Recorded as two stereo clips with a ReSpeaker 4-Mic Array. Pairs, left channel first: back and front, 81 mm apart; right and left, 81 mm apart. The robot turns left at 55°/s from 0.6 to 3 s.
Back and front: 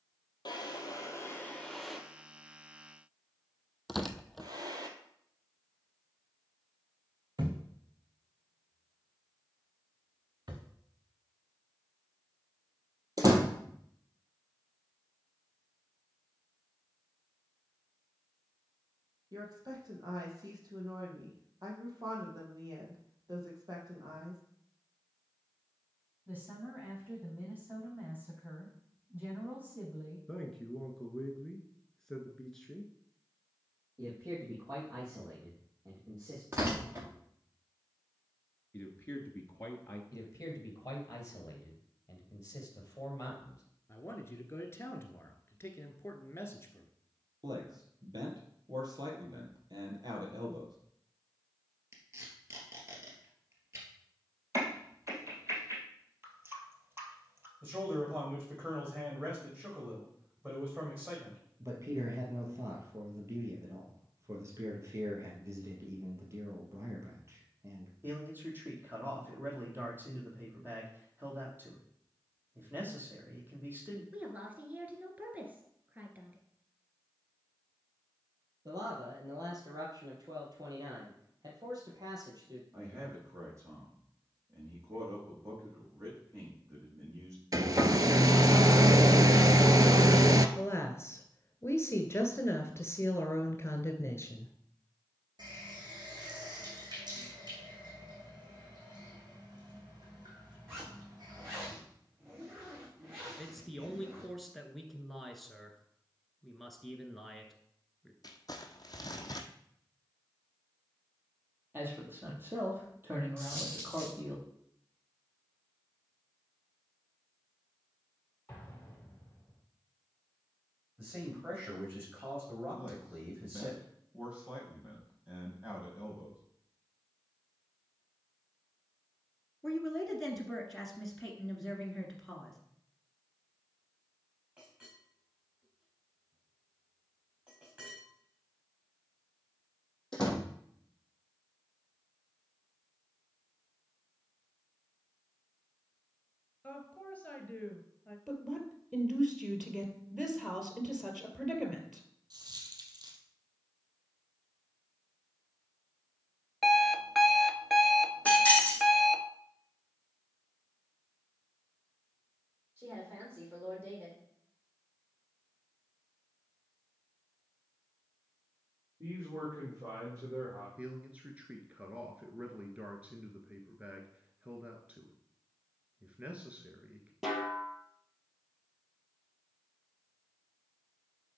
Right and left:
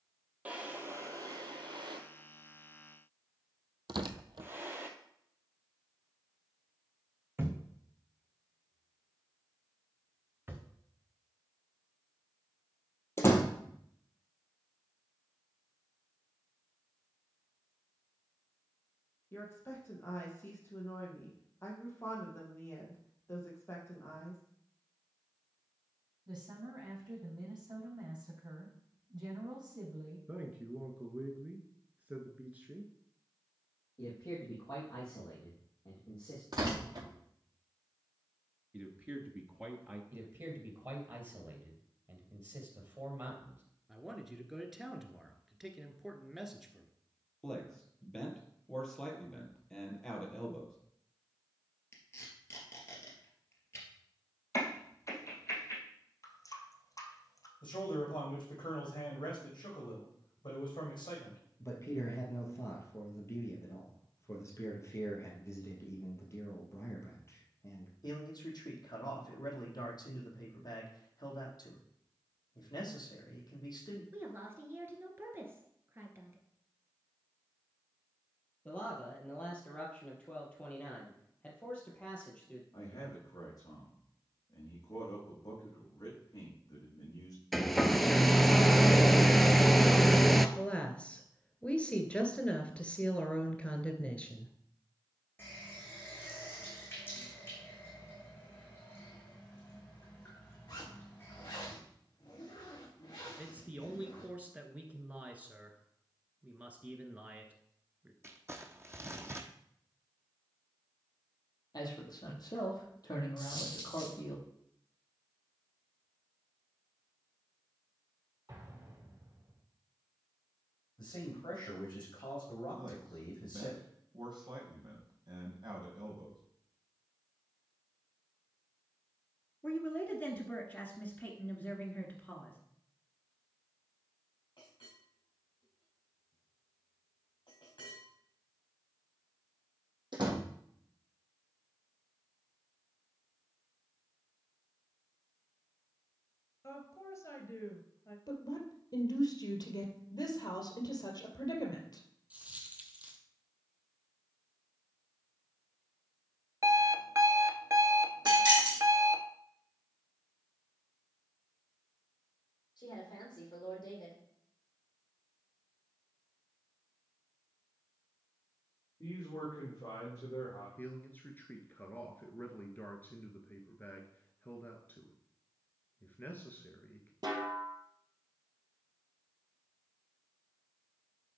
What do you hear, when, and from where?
0.5 s a drawer: 160° left, 1.2 m; by 4.9 s 30° left, 1.2 m
3.9 s tearing paper: 90° left, 0.7 m
7.4 s a thud: 30° left, 1.6 m
13.2 s a door slam: 35° right, 1.9 m
19.3 s a woman speaking: 30° right, 3 m
26.3 s a woman speaking: 65° left, 3.5 m
30.3 s a man speaking: 105° left, 1.1 m
34.0 s a man speaking: 45° right, 4 m
36.5 s tearing paper: 55° left, 2.5 m
38.7 s a man speaking: 140° left, 1.3 m
40.1 s a man speaking: 135° left, 2.5 m
43.9 s a man speaking: 170° left, 1.2 m
47.4 s a man speaking: 10° right, 2.5 m
51.9 s tape being pulled: 45° right, 2.5 m
54.5 s a crack: 45° right, 2.5 m
56.2 s a running tap: 55° right, 1.8 m
57.6 s a man speaking: 70° right, 4.5 m
61.6 s a man speaking: 45° right, 2 m
68.0 s a man speaking: 60° right, 3 m
74.1 s a woman speaking: 55° left, 1.9 m
78.7 s a man speaking: 20° right, 2.5 m
82.7 s a man speaking: 50° right, 5 m
87.5 s a hair dryer: straight ahead, 0.6 m
90.6 s a woman speaking: 155° right, 1.3 m
95.4 s a running tap: 30° right, 3.5 m
100.7 s a zipper: 60° right, 5 m
103.3 s a man speaking: 95° left, 1.2 m
108.2 s crumpling: 145° left, 1.1 m
111.7 s a man speaking: 60° right, 3 m
113.4 s a dropped coin: 60° right, 5 m
118.5 s an explosion: 115° left, 3 m
121.0 s a man speaking: 70° right, 5.5 m
122.8 s a man speaking: 75° left, 4 m
129.6 s a woman speaking: 100° right, 1.6 m
134.6 s a clink: 70° right, 5 m
140.1 s a door slam: 100° left, 3 m
146.6 s a woman speaking: 120° right, 1.6 m
148.3 s a woman speaking: 90° right, 2 m
152.3 s a dropped coin: 20° left, 1.4 m
156.6 s an alarm clock: 90° left, 0.6 m
158.2 s keys jangling: 110° left, 3 m
162.8 s a woman speaking: 65° right, 4.5 m
169.0 s a man speaking: 45° right, 5 m
170.8 s a man speaking: 55° right, 1.2 m
177.2 s a snare drum: 85° left, 2 m